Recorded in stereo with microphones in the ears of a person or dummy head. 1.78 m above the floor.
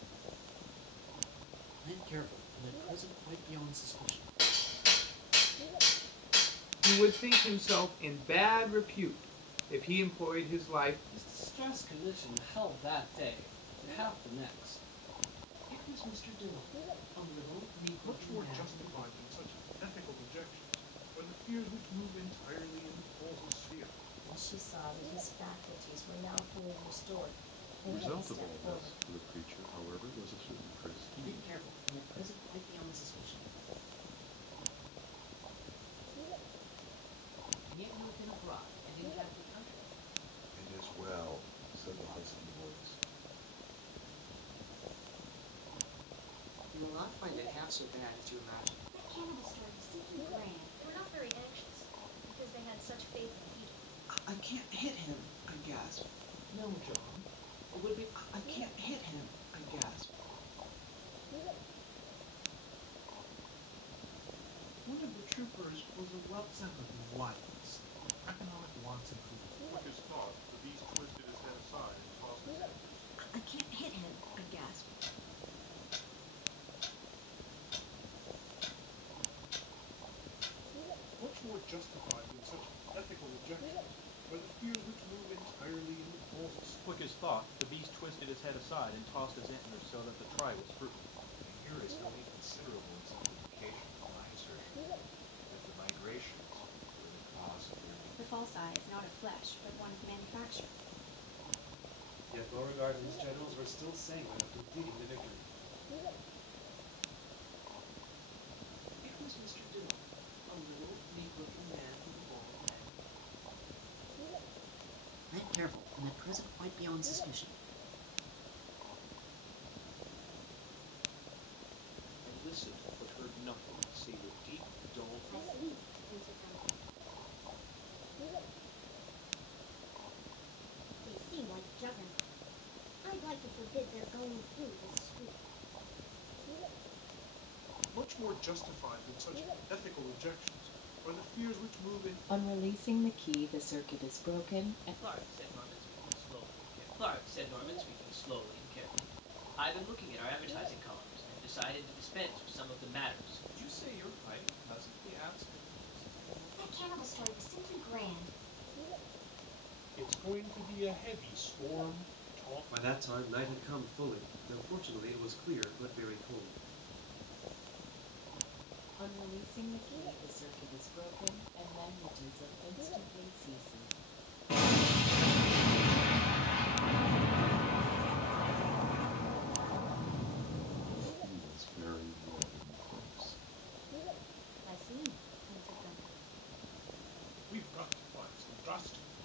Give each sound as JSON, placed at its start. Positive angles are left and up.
{"t": 1.8, "sound": "a woman speaking", "side_deg": -45, "distance_m": 0.6}
{"t": 4.4, "sound": "hammering", "side_deg": 45, "distance_m": 0.8}
{"t": 6.8, "sound": "a man speaking", "side_deg": 0, "distance_m": 1.0}
{"t": 11.1, "sound": "a man speaking", "side_deg": 20, "distance_m": 1.2}
{"t": 15.7, "sound": "a woman speaking", "side_deg": 40, "distance_m": 1.5}
{"t": 18.0, "sound": "a man speaking", "side_deg": 50, "distance_m": 0.6}
{"t": 24.2, "sound": "a woman speaking", "side_deg": 65, "distance_m": 1.9}
{"t": 27.9, "sound": "a man speaking", "side_deg": 5, "distance_m": 0.5}
{"t": 31.2, "sound": "a woman speaking", "side_deg": 40, "distance_m": 0.8}
{"t": 37.7, "sound": "a man speaking", "side_deg": 60, "distance_m": 1.3}
{"t": 40.6, "sound": "a man speaking", "side_deg": -15, "distance_m": 0.8}
{"t": 46.7, "sound": "a man speaking", "side_deg": -50, "distance_m": 0.9}
{"t": 48.9, "sound": "a woman speaking", "side_deg": -40, "distance_m": 0.7}
{"t": 50.8, "sound": "a woman speaking", "side_deg": -45, "distance_m": 0.7}
{"t": 54.1, "sound": "a woman speaking", "side_deg": 65, "distance_m": 1.7}
{"t": 56.5, "sound": "a woman speaking", "side_deg": 15, "distance_m": 0.8}
{"t": 58.1, "sound": "a woman speaking", "side_deg": 30, "distance_m": 1.4}
{"t": 64.9, "sound": "a woman speaking", "side_deg": 40, "distance_m": 1.3}
{"t": 66.5, "sound": "a man speaking", "side_deg": -10, "distance_m": 0.6}
{"t": 69.7, "sound": "a man speaking", "side_deg": -50, "distance_m": 0.8}
{"t": 73.2, "sound": "a woman speaking", "side_deg": 50, "distance_m": 0.7}
{"t": 75.0, "sound": "ticking", "side_deg": 45, "distance_m": 1.0}
{"t": 81.2, "sound": "a man speaking", "side_deg": 0, "distance_m": 0.8}
{"t": 86.9, "sound": "a man speaking", "side_deg": 30, "distance_m": 0.7}
{"t": 91.4, "sound": "a man speaking", "side_deg": 65, "distance_m": 1.8}
{"t": 98.2, "sound": "a woman speaking", "side_deg": 50, "distance_m": 1.1}
{"t": 102.3, "sound": "a man speaking", "side_deg": -5, "distance_m": 1.4}
{"t": 109.0, "sound": "a woman speaking", "side_deg": -35, "distance_m": 1.1}
{"t": 115.3, "sound": "a woman speaking", "side_deg": -50, "distance_m": 0.5}
{"t": 122.2, "sound": "a man speaking", "side_deg": 35, "distance_m": 0.9}
{"t": 125.3, "sound": "a woman speaking", "side_deg": -50, "distance_m": 1.3}
{"t": 131.1, "sound": "a woman speaking", "side_deg": 25, "distance_m": 0.6}
{"t": 137.9, "sound": "a man speaking", "side_deg": 70, "distance_m": 0.9}
{"t": 142.3, "sound": "a woman speaking", "side_deg": 35, "distance_m": 0.6}
{"t": 145.0, "sound": "a man speaking", "side_deg": -5, "distance_m": 0.7}
{"t": 147.0, "sound": "a man speaking", "side_deg": 10, "distance_m": 1.5}
{"t": 153.5, "sound": "a man speaking", "side_deg": 50, "distance_m": 1.0}
{"t": 156.6, "sound": "a woman speaking", "side_deg": 60, "distance_m": 1.9}
{"t": 160.0, "sound": "a man speaking", "side_deg": 20, "distance_m": 1.0}
{"t": 162.7, "sound": "a man speaking", "side_deg": -50, "distance_m": 0.7}
{"t": 169.0, "sound": "a woman speaking", "side_deg": 30, "distance_m": 1.3}
{"t": 174.5, "sound": "an explosion", "side_deg": 40, "distance_m": 1.3}
{"t": 181.2, "sound": "a man speaking", "side_deg": -10, "distance_m": 0.6}
{"t": 184.7, "sound": "a woman speaking", "side_deg": -25, "distance_m": 0.6}
{"t": 187.5, "sound": "a man speaking", "side_deg": -30, "distance_m": 0.6}